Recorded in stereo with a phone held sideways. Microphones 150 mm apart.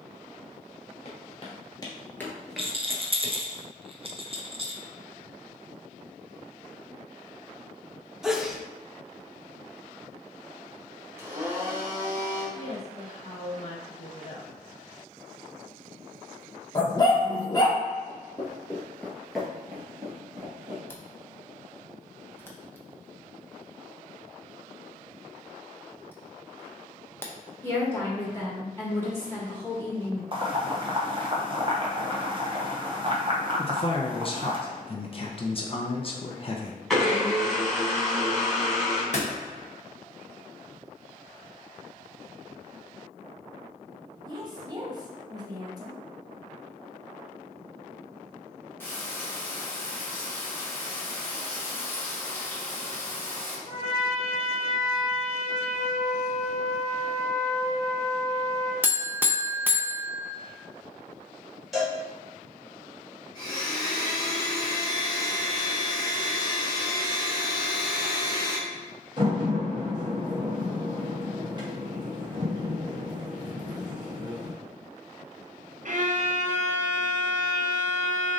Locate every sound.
1.1 s footsteps: 45° left (ahead or behind), 1.7 m; by 3.6 s 30° right (ahead or behind), 1.5 m
2.6 s a rattle: 40° right (ahead or behind), 0.6 m
8.2 s a sneeze: 5° right (ahead or behind), 0.7 m
11.2 s a blender: 20° right (ahead or behind), 2.0 m
12.6 s a woman speaking: 45° left (ahead or behind), 1.5 m
16.8 s a dog barking: 25° left (ahead or behind), 0.8 m
18.1 s footsteps: 30° left (ahead or behind), 1.8 m; by 20.8 s 25° right (ahead or behind), 2.5 m
20.9 s a camera shutter: 15° left (ahead or behind), 0.7 m
27.6 s a woman speaking: 15° left (ahead or behind), 2 m
30.3 s boiling: 35° right (ahead or behind), 0.8 m
33.6 s a man speaking: 40° left (ahead or behind), 0.6 m
36.9 s a blender: centre (ahead or behind), 1.7 m
39.1 s a door slam: 50° left (ahead or behind), 1.1 m
44.2 s a woman speaking: 25° right (ahead or behind), 1.1 m
48.8 s frying: 15° left (ahead or behind), 1.3 m
53.7 s a trumpet: 50° left (ahead or behind), 1.5 m
58.8 s a buzzer: 15° right (ahead or behind), 0.6 m
61.7 s a cowbell: centre (ahead or behind), 1.9 m
63.4 s a blender: 30° left (ahead or behind), 1.8 m
69.2 s a door slam: 30° right (ahead or behind), 1.1 m
75.8 s a violin: 55° right (ahead or behind), 0.5 m